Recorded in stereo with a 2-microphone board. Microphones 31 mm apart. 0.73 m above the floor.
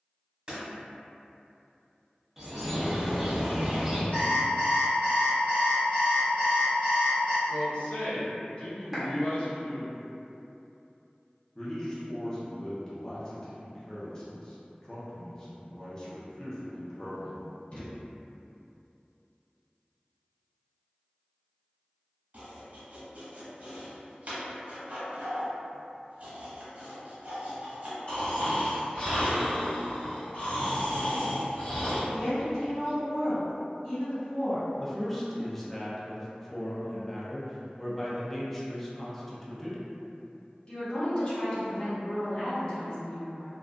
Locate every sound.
0.5 s a door slam: 30° right (ahead or behind), 1.1 m
2.4 s a bird: 10° right (ahead or behind), 0.6 m
4.1 s an alarm clock: 40° left (ahead or behind), 1.4 m
7.5 s a man speaking: 35° left (ahead or behind), 1.4 m
8.9 s a clap: 10° right (ahead or behind), 0.9 m
11.6 s a man speaking: 20° left (ahead or behind), 0.7 m
17.7 s a thud: 40° left (ahead or behind), 1.4 m
22.3 s chopping: 55° right (ahead or behind), 1.0 m
28.1 s snoring: 35° left (ahead or behind), 1.6 m
32.1 s a woman speaking: 20° left (ahead or behind), 1.1 m
34.8 s a man speaking: 5° left (ahead or behind), 0.5 m
40.7 s a woman speaking: 30° left (ahead or behind), 1.0 m